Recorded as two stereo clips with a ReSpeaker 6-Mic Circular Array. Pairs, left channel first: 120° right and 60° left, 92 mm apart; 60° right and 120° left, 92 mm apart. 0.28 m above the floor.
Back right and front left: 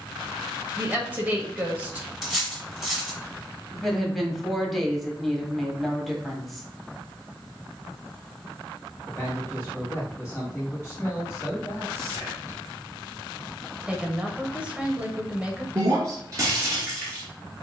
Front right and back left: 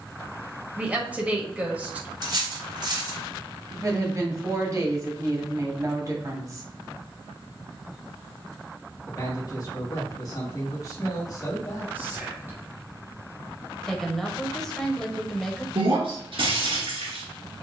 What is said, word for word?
The up-to-date ghost. If it had been four days, it need have made no difference. The bandages were wet with something which smelled so bad. Take enough of the strength liquid to make a... Whoops!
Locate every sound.
0.8 s a woman speaking: 75° left, 1.3 m
2.2 s cutlery clinking: 145° left, 1.5 m
3.7 s a woman speaking: 150° left, 1.3 m
9.1 s a man speaking: 75° right, 1.8 m
11.9 s whispering: 75° left, 1.2 m
13.8 s a woman speaking: 15° left, 0.9 m
15.8 s breaking glass: 115° left, 2.0 m